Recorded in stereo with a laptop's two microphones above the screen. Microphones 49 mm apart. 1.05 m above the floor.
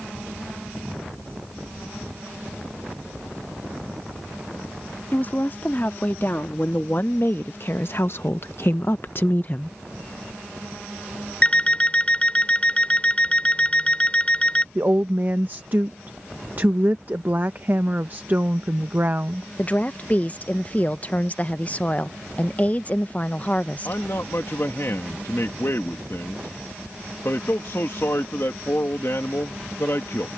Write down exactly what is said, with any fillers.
He was less than halfway down when the one maid of Kara's household came up to meet him. The old man stooped to lift a black hammer of stone from the ground. The draft beast in the field turns the heavy soil and aids in the final harvest. I'm not much of a hand to make way with things, but I felt so sorry for that poor old animal that I killed him.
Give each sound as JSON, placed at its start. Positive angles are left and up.
{"t": 5.1, "sound": "a woman speaking", "side_deg": 40}
{"t": 11.4, "sound": "an alarm clock", "side_deg": 25}
{"t": 14.8, "sound": "a woman speaking", "side_deg": -40}
{"t": 19.6, "sound": "a woman speaking", "side_deg": 30}
{"t": 23.9, "sound": "a man speaking", "side_deg": 65}